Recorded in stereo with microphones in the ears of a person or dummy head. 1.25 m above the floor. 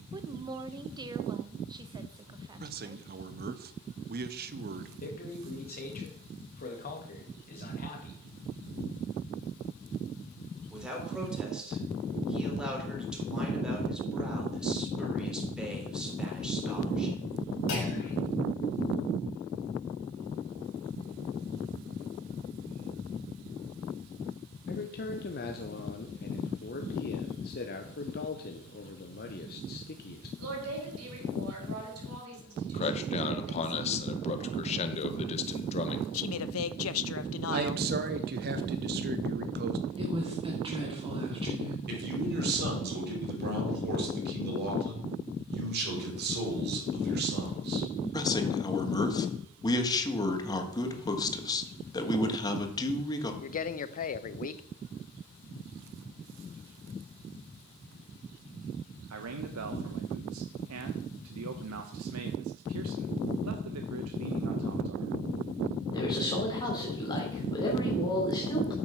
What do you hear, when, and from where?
0.1 s a woman speaking: 20° right (ahead or behind), 0.8 m
2.6 s a man speaking: 40° right (ahead or behind), 0.6 m
5.0 s a man speaking: 45° left (ahead or behind), 2 m
10.7 s a man speaking: 5° right (ahead or behind), 3.5 m
17.7 s a clunk: 75° left (ahead or behind), 3 m
24.7 s a man speaking: 50° left (ahead or behind), 0.8 m
30.4 s a woman speaking: 85° right, 5 m
32.7 s a man speaking: 35° left (ahead or behind), 0.7 m
36.1 s a man speaking: 75° left (ahead or behind), 0.7 m
37.5 s a man speaking: 45° right (ahead or behind), 0.7 m
39.9 s a woman speaking: 25° right (ahead or behind), 2 m
41.9 s a man speaking: 55° right (ahead or behind), 4 m
48.1 s a man speaking: 20° left (ahead or behind), 1.5 m
53.4 s a man speaking: 45° left (ahead or behind), 0.6 m
59.1 s a man speaking: 75° right (ahead or behind), 0.9 m
65.9 s a man speaking: 25° left (ahead or behind), 3 m